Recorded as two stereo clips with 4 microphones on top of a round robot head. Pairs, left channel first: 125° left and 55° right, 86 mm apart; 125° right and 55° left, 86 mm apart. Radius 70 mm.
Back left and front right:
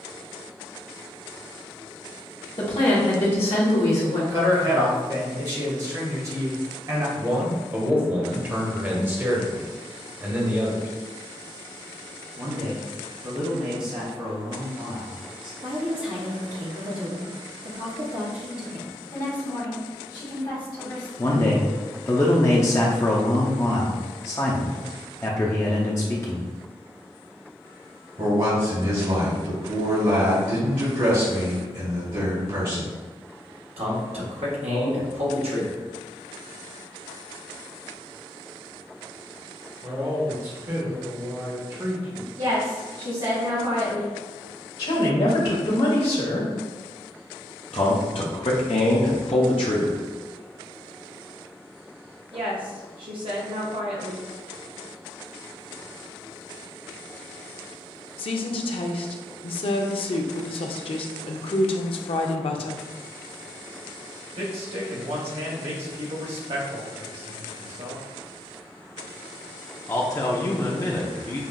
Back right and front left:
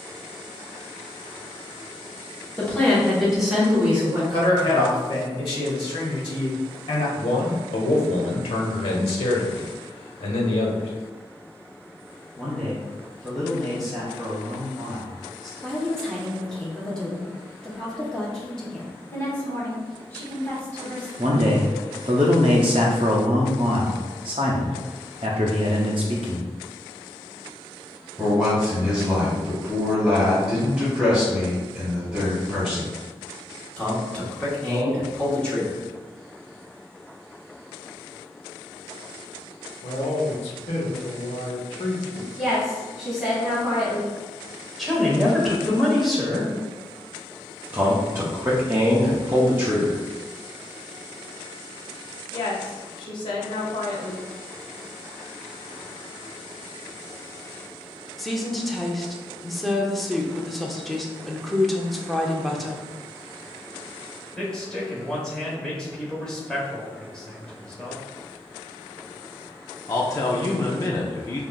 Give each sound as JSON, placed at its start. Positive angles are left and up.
{"t": 2.6, "sound": "a woman speaking", "azimuth_deg": 165, "distance_m": 1.0}
{"t": 4.3, "sound": "a man speaking", "azimuth_deg": -105, "distance_m": 1.4}
{"t": 7.2, "sound": "a man speaking", "azimuth_deg": -125, "distance_m": 1.1}
{"t": 12.4, "sound": "a man speaking", "azimuth_deg": -40, "distance_m": 0.7}
{"t": 15.6, "sound": "a woman speaking", "azimuth_deg": -45, "distance_m": 0.8}
{"t": 19.1, "sound": "a woman speaking", "azimuth_deg": 170, "distance_m": 1.2}
{"t": 21.2, "sound": "a man speaking", "azimuth_deg": 70, "distance_m": 0.5}
{"t": 28.2, "sound": "a man speaking", "azimuth_deg": -25, "distance_m": 1.8}
{"t": 33.8, "sound": "a man speaking", "azimuth_deg": -50, "distance_m": 1.1}
{"t": 39.8, "sound": "a man speaking", "azimuth_deg": -115, "distance_m": 0.8}
{"t": 42.4, "sound": "a woman speaking", "azimuth_deg": -35, "distance_m": 1.5}
{"t": 44.8, "sound": "a woman speaking", "azimuth_deg": 145, "distance_m": 1.3}
{"t": 47.7, "sound": "a man speaking", "azimuth_deg": 120, "distance_m": 0.6}
{"t": 52.3, "sound": "a woman speaking", "azimuth_deg": -85, "distance_m": 0.6}
{"t": 58.2, "sound": "a woman speaking", "azimuth_deg": 145, "distance_m": 0.5}
{"t": 64.4, "sound": "a man speaking", "azimuth_deg": -40, "distance_m": 1.2}
{"t": 69.9, "sound": "a man speaking", "azimuth_deg": 180, "distance_m": 0.5}